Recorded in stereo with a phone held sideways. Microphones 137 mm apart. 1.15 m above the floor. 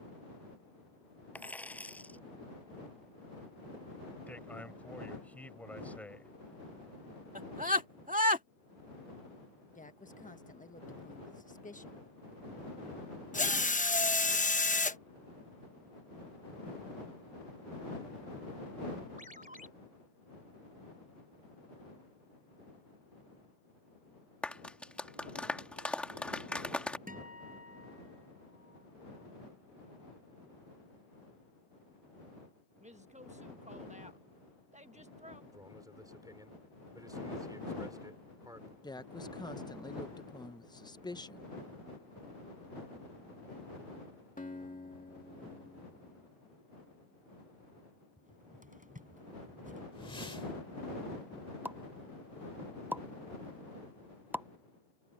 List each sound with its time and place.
1.4 s a dropped coin: 10° left (ahead or behind)
4.3 s a man speaking: 10° left (ahead or behind)
7.3 s a scream: 80° right
9.8 s a woman speaking: 70° left (ahead or behind)
13.3 s a drill: 70° left (ahead or behind)
19.2 s a ringtone: 80° right
24.4 s a clap: 10° left (ahead or behind)
27.1 s a guitar: 80° right
32.8 s a woman speaking: 60° right (ahead or behind)
35.5 s a man speaking: 30° right (ahead or behind)
38.8 s a woman speaking: 30° left (ahead or behind)
44.4 s a guitar: 80° left
48.2 s a cupboard door: 75° right (ahead or behind)
49.9 s a whoosh: 40° left (ahead or behind)
51.6 s a pop: 15° right (ahead or behind)